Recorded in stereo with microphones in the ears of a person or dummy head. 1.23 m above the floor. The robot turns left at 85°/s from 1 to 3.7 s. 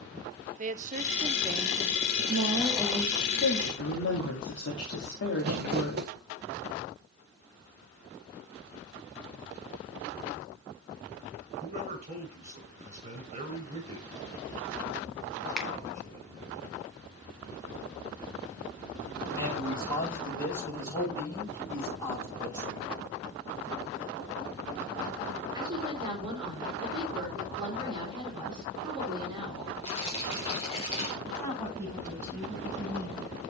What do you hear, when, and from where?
0.6 s a woman speaking: 130° right, 0.6 m; by 2.1 s 140° left, 0.6 m
2.2 s a woman speaking: 130° right, 2 m; by 6.1 s 105° left, 2 m
5.4 s crumpling: 50° right (ahead or behind), 0.6 m
11.6 s a man speaking: 40° right (ahead or behind), 5 m
15.6 s a finger snap: centre (ahead or behind), 1.7 m
19.2 s a man speaking: 20° left (ahead or behind), 7.5 m
25.5 s a woman speaking: 25° right (ahead or behind), 4.5 m
29.8 s tearing paper: 35° left (ahead or behind), 4 m
31.2 s a woman speaking: 15° left (ahead or behind), 8 m